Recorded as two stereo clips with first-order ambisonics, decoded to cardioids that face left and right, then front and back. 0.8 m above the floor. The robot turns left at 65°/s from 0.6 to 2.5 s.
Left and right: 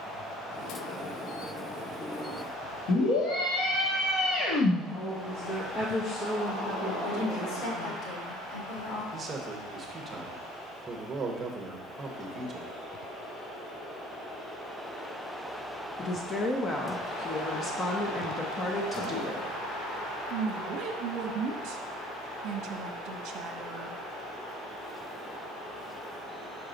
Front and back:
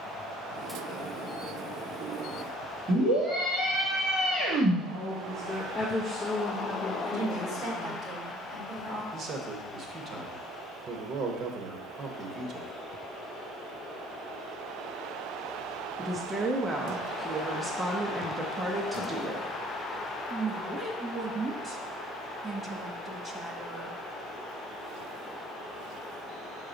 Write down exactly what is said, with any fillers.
Ever so happy. You can step that in. He said that it was futile, but the royal governor promptly vetoed it. It is very well, Pierre responded and departed to do it. No, it wouldn't, interrupted Chatterer.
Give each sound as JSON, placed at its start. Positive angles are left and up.
{"t": 2.9, "sound": "a scream", "azimuth_deg": 110, "distance_m": 1.7}
{"t": 4.9, "sound": "a woman speaking", "azimuth_deg": 80, "distance_m": 1.3}
{"t": 7.0, "sound": "a woman speaking", "azimuth_deg": 125, "distance_m": 2.0}
{"t": 9.1, "sound": "a man speaking", "azimuth_deg": -145, "distance_m": 0.8}
{"t": 16.0, "sound": "a woman speaking", "azimuth_deg": 125, "distance_m": 0.6}
{"t": 20.3, "sound": "a woman speaking", "azimuth_deg": -110, "distance_m": 0.7}